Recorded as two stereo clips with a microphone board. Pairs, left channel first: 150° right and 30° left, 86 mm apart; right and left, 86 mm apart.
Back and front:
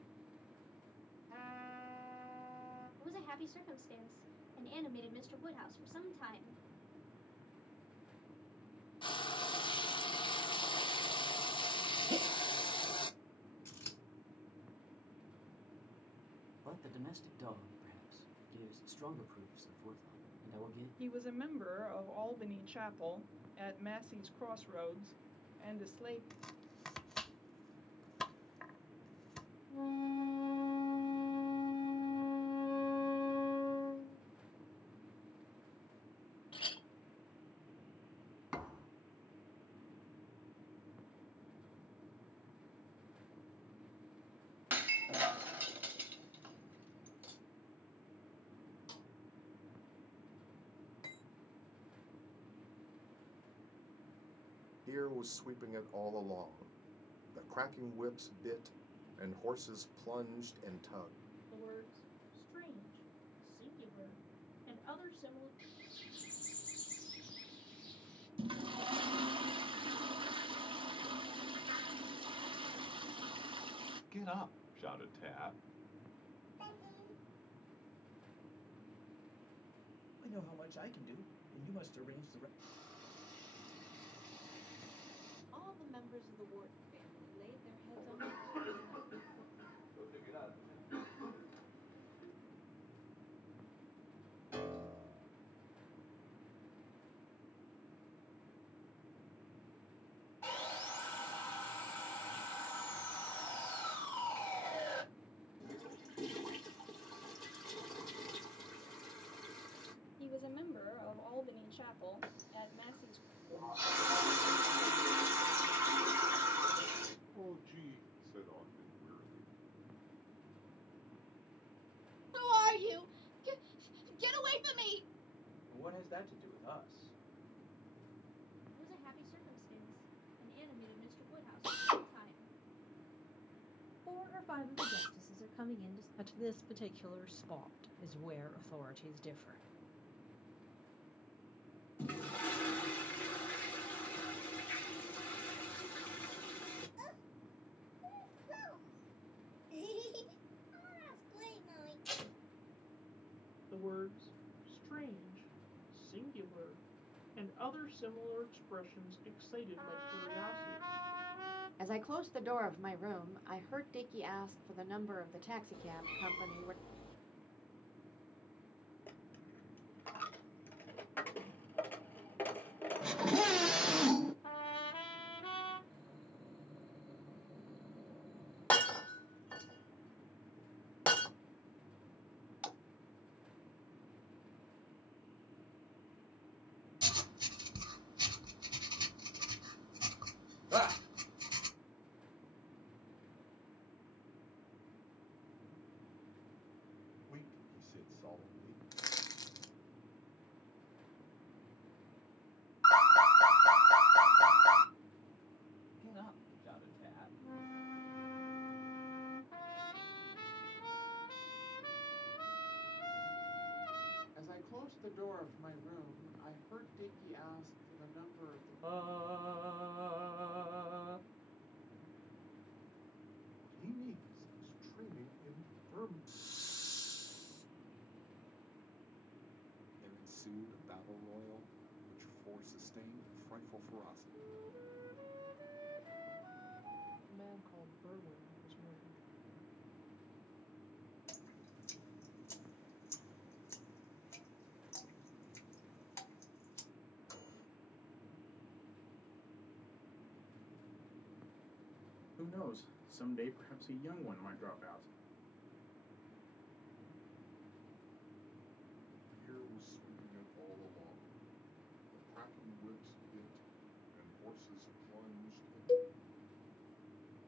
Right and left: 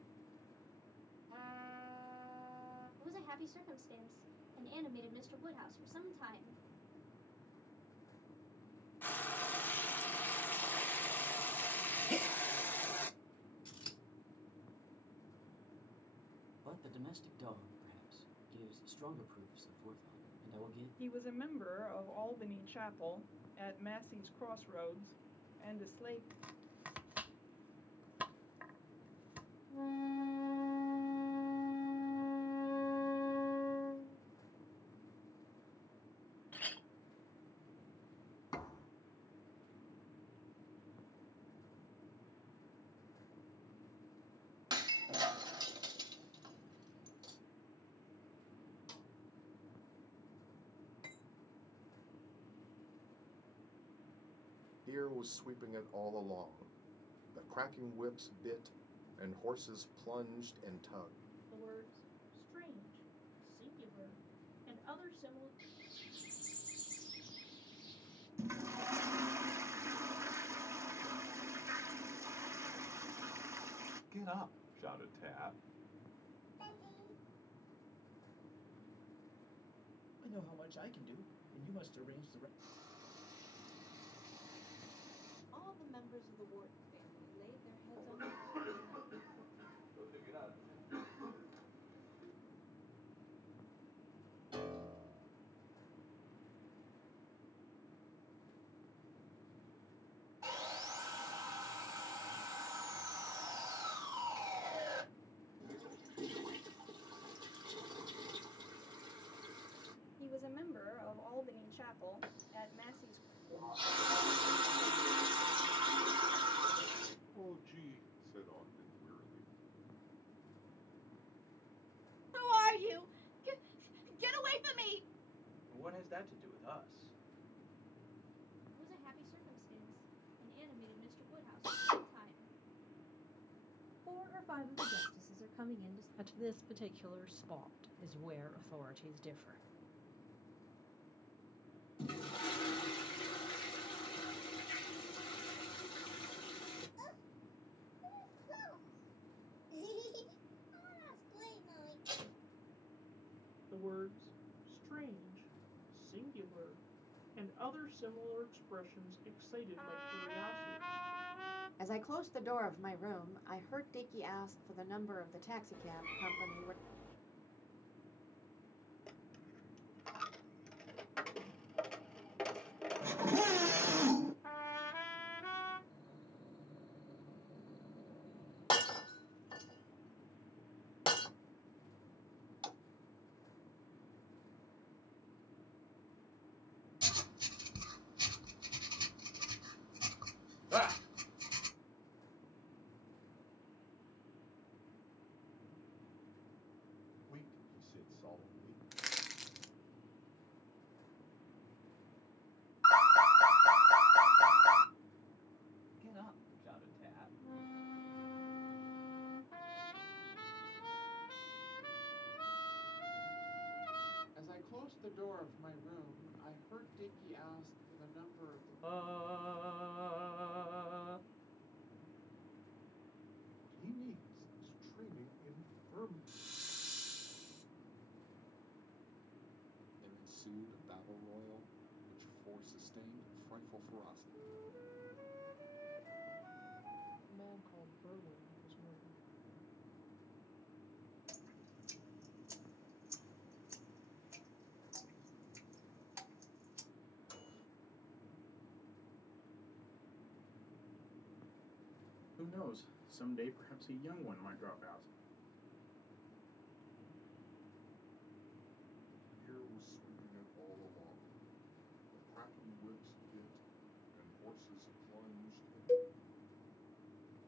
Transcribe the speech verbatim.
It was a happy circumstance, and animated Mister Woodhouse for some time. But the domestic dog, perhaps, gives stronger proofs of forethought, and I will give... He was a member of Albany Chapel at Massey's Crossroads, and a slave... Fear was sweeping it all along. The cracking whips bit, and horses plunged and tugged. The words strange, singular, and other similar... Get up, shouted Tad. I know how much I can do, and you must arrange the rest. All the members of the Wharton family laid their heads on their He was a member of Albany Chapel at Massey's. Oh, gee, said Ogden wearily. Who are you? Get, get away from me! What has that to do with us? It was a happy circumstance, and animated Mister Woodhouse at the time. Four or five of the justices are coming in to... At this particular spot is where authorities differ. The words strange, singular, and other similar expressions excited my curiosity. As I closed the door of my room, I heard Dickie ask for the number of the taxicab company where... Ah! Wait, he said solemnly. Get up, shouted Tad. As I closed the door of my room, I heard Dickie ask for the number of the... Uh... He needs his training in firm. There ensued a battle royal, which for sustained frightful ferocity. A man called Berwin was murdered. Who knows? Someday perhaps a young one might drop out. Fear was sweeping it all along. The cracking whips bit, and horses plunged in.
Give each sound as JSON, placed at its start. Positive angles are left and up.
{"t": 1.3, "sound": "a trumpet", "azimuth_deg": 105, "distance_m": 3.0}
{"t": 3.0, "sound": "a woman speaking", "azimuth_deg": 135, "distance_m": 2.5}
{"t": 9.0, "sound": "frying", "azimuth_deg": -155, "distance_m": 0.6}
{"t": 12.1, "sound": "a gasp", "azimuth_deg": -5, "distance_m": 0.5}
{"t": 13.7, "sound": "scissors", "azimuth_deg": -85, "distance_m": 3.5}
{"t": 16.6, "sound": "a man speaking", "azimuth_deg": 90, "distance_m": 1.7}
{"t": 21.0, "sound": "a woman speaking", "azimuth_deg": -40, "distance_m": 0.8}
{"t": 26.3, "sound": "chopping", "azimuth_deg": 130, "distance_m": 0.6}
{"t": 29.7, "sound": "a flute", "azimuth_deg": -120, "distance_m": 1.1}
{"t": 36.5, "sound": "a clink", "azimuth_deg": -160, "distance_m": 0.7}
{"t": 38.5, "sound": "a thud", "azimuth_deg": -55, "distance_m": 3.0}
{"t": 44.7, "sound": "breaking glass", "azimuth_deg": 95, "distance_m": 0.9}
{"t": 48.9, "sound": "a snare drum", "azimuth_deg": -120, "distance_m": 1.6}
{"t": 51.0, "sound": "cutlery clinking", "azimuth_deg": -105, "distance_m": 1.3}
{"t": 54.9, "sound": "a man speaking", "azimuth_deg": 75, "distance_m": 1.0}
{"t": 61.5, "sound": "a woman speaking", "azimuth_deg": 155, "distance_m": 1.5}
{"t": 65.6, "sound": "a bird", "azimuth_deg": -75, "distance_m": 2.5}
{"t": 68.4, "sound": "a toilet flushing", "azimuth_deg": 35, "distance_m": 0.5}
{"t": 74.1, "sound": "a man speaking", "azimuth_deg": 135, "distance_m": 1.2}
{"t": 76.6, "sound": "a child speaking", "azimuth_deg": -75, "distance_m": 3.5}
{"t": 80.2, "sound": "a man speaking", "azimuth_deg": -100, "distance_m": 1.2}
{"t": 82.6, "sound": "frying", "azimuth_deg": 135, "distance_m": 3.0}
{"t": 85.5, "sound": "a woman speaking", "azimuth_deg": -50, "distance_m": 1.6}
{"t": 88.0, "sound": "a cough", "azimuth_deg": 145, "distance_m": 2.0}
{"t": 94.5, "sound": "a piano", "azimuth_deg": 95, "distance_m": 1.8}
{"t": 100.4, "sound": "sawing", "azimuth_deg": 140, "distance_m": 2.5}
{"t": 105.6, "sound": "a toilet flushing", "azimuth_deg": 125, "distance_m": 2.5}
{"t": 110.2, "sound": "a woman speaking", "azimuth_deg": -145, "distance_m": 1.0}
{"t": 112.2, "sound": "a running tap", "azimuth_deg": 95, "distance_m": 1.2}
{"t": 117.3, "sound": "a man speaking", "azimuth_deg": -40, "distance_m": 1.0}
{"t": 122.3, "sound": "a shout", "azimuth_deg": 35, "distance_m": 0.7}
{"t": 125.7, "sound": "a man speaking", "azimuth_deg": 175, "distance_m": 1.5}
{"t": 128.7, "sound": "a woman speaking", "azimuth_deg": 130, "distance_m": 1.5}
{"t": 131.6, "sound": "a drill", "azimuth_deg": -50, "distance_m": 2.5}
{"t": 134.1, "sound": "a woman speaking", "azimuth_deg": 130, "distance_m": 1.0}
{"t": 136.2, "sound": "a woman speaking", "azimuth_deg": 150, "distance_m": 0.6}
{"t": 142.0, "sound": "a toilet flushing", "azimuth_deg": -80, "distance_m": 1.5}
{"t": 147.0, "sound": "a child speaking", "azimuth_deg": -50, "distance_m": 3.5}
{"t": 152.1, "sound": "tape being pulled", "azimuth_deg": 125, "distance_m": 1.3}
{"t": 153.7, "sound": "a woman speaking", "azimuth_deg": 140, "distance_m": 1.4}
{"t": 159.8, "sound": "a trumpet", "azimuth_deg": 0, "distance_m": 0.9}
{"t": 161.8, "sound": "a woman speaking", "azimuth_deg": -40, "distance_m": 1.1}
{"t": 165.7, "sound": "a cat meowing", "azimuth_deg": -160, "distance_m": 1.1}
{"t": 169.1, "sound": "a dropped coin", "azimuth_deg": -155, "distance_m": 0.8}
{"t": 173.0, "sound": "a scream", "azimuth_deg": 105, "distance_m": 0.6}
{"t": 174.4, "sound": "a trumpet", "azimuth_deg": -145, "distance_m": 1.4}
{"t": 175.9, "sound": "breathing", "azimuth_deg": -60, "distance_m": 2.5}
{"t": 178.7, "sound": "breaking glass", "azimuth_deg": -75, "distance_m": 1.6}
{"t": 182.6, "sound": "a splash", "azimuth_deg": 105, "distance_m": 1.3}
{"t": 187.0, "sound": "writing", "azimuth_deg": 65, "distance_m": 0.9}
{"t": 190.7, "sound": "a shout", "azimuth_deg": 30, "distance_m": 1.0}
{"t": 197.3, "sound": "a man speaking", "azimuth_deg": -75, "distance_m": 3.5}
{"t": 198.9, "sound": "crushing", "azimuth_deg": 180, "distance_m": 0.6}
{"t": 202.8, "sound": "an alarm", "azimuth_deg": -120, "distance_m": 0.8}
{"t": 206.0, "sound": "a man speaking", "azimuth_deg": 150, "distance_m": 1.6}
{"t": 207.4, "sound": "a flute", "azimuth_deg": -95, "distance_m": 1.0}
{"t": 209.5, "sound": "a trumpet", "azimuth_deg": -115, "distance_m": 1.3}
{"t": 214.3, "sound": "a woman speaking", "azimuth_deg": -95, "distance_m": 2.0}
{"t": 218.8, "sound": "singing", "azimuth_deg": -20, "distance_m": 1.1}
{"t": 223.6, "sound": "a man speaking", "azimuth_deg": -75, "distance_m": 3.0}
{"t": 226.3, "sound": "a hiss", "azimuth_deg": 170, "distance_m": 1.7}
{"t": 230.0, "sound": "a man speaking", "azimuth_deg": 90, "distance_m": 0.9}
{"t": 234.3, "sound": "a flute", "azimuth_deg": 55, "distance_m": 0.7}
{"t": 237.3, "sound": "a woman speaking", "azimuth_deg": -65, "distance_m": 1.9}
{"t": 241.3, "sound": "dripping", "azimuth_deg": 150, "distance_m": 1.2}
{"t": 247.3, "sound": "a microwave", "azimuth_deg": -95, "distance_m": 2.0}
{"t": 252.4, "sound": "a man speaking", "azimuth_deg": -90, "distance_m": 1.5}
{"t": 259.4, "sound": "a man speaking", "azimuth_deg": -60, "distance_m": 3.0}
{"t": 265.9, "sound": "a cowbell", "azimuth_deg": -145, "distance_m": 1.4}